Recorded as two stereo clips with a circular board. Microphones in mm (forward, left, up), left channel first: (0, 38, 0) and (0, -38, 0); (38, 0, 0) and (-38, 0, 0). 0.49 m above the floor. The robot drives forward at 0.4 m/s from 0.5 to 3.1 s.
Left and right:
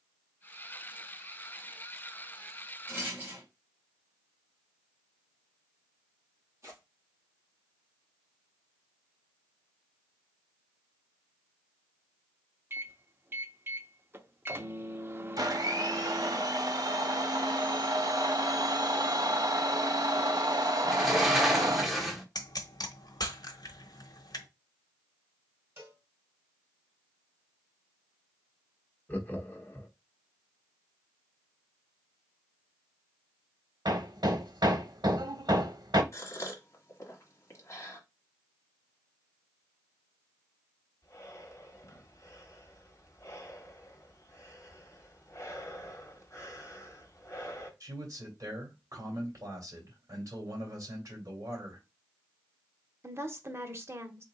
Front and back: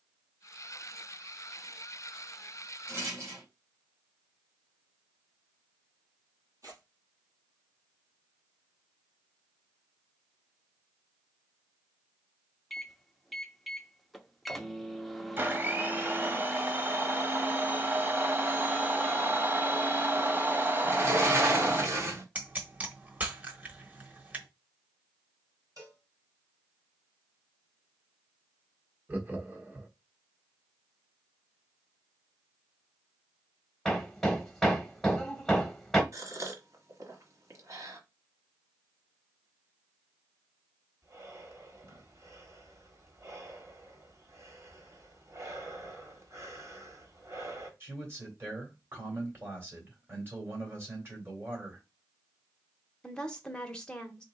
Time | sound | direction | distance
2.9 | a rattle | 145° right | 1.9 m
6.6 | tearing paper | 140° right | 2.5 m
12.7 | a microwave | 85° right | 0.6 m
15.4 | a blender | 120° right | 0.8 m
20.8 | a sliding door | straight behind | 1.0 m
22.4 | a pop | 115° left | 0.9 m
25.8 | a cowbell | 145° right | 3 m
29.1 | laughter | 130° left | 1.2 m
33.9 | hammering | 85° right | 1.1 m
36.1 | a gasp | 140° left | 1.2 m
41.0 | breathing | 135° left | 1.3 m
47.8 | a man speaking | 125° right | 3 m
53.0 | a woman speaking | 70° right | 1.0 m